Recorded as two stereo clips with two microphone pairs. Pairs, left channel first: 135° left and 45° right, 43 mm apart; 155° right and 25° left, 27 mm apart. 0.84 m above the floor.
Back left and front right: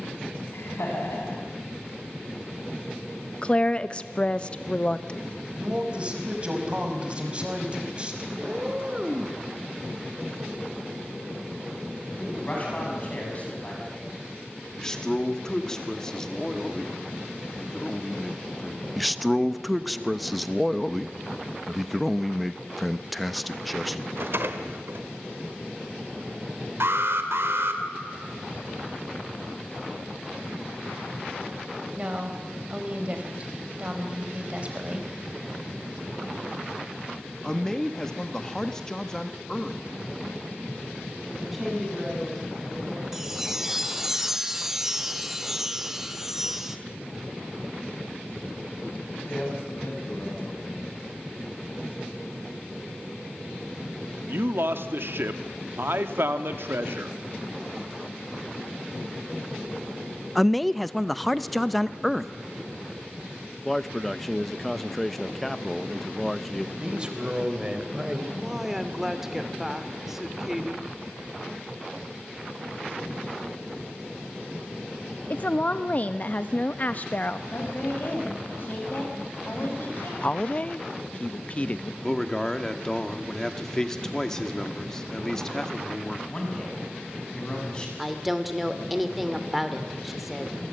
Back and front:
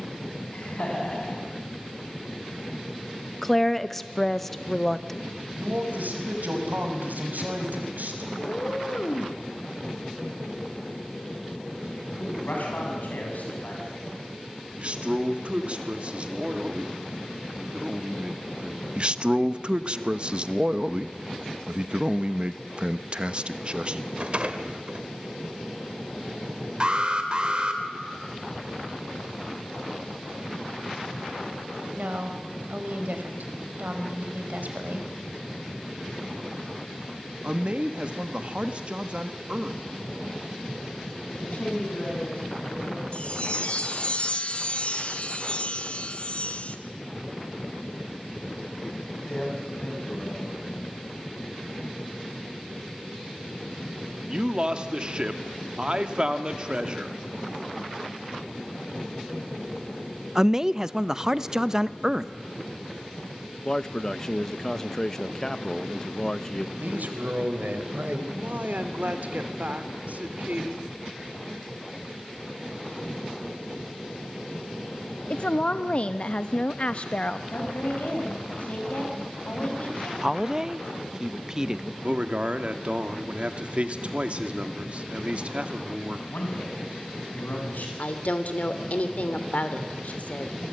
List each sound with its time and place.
0.5 s laughter: 155° left, 6 m
3.4 s a woman speaking: 135° left, 0.9 m
5.6 s a man speaking: 20° left, 5 m
8.4 s a cat meowing: 110° right, 3.5 m
12.2 s a man speaking: 170° right, 7.5 m
14.8 s a man speaking: 60° left, 2 m
18.9 s a man speaking: 45° left, 0.9 m
24.1 s a rattle: 20° right, 1.9 m
26.8 s an alarm: 30° right, 2.5 m
31.9 s a woman speaking: 15° left, 4.5 m
37.4 s a man speaking: 60° left, 1.1 m
41.4 s a woman speaking: 130° right, 9 m
43.1 s a chime: 125° right, 1.3 m
49.2 s a man speaking: 150° left, 7.5 m
54.3 s a man speaking: 30° right, 1.8 m
60.4 s a man speaking: 50° left, 0.5 m
63.6 s a man speaking: 145° right, 0.8 m
66.8 s a man speaking: 20° left, 3 m
68.3 s a woman speaking: 35° left, 2 m
75.3 s a woman speaking: 175° left, 0.8 m
77.5 s a woman speaking: 175° left, 6 m
80.2 s a woman speaking: 85° left, 0.7 m
82.0 s a man speaking: 60° left, 1.9 m
86.3 s a man speaking: 155° right, 7 m
88.0 s a woman speaking: 130° right, 2.5 m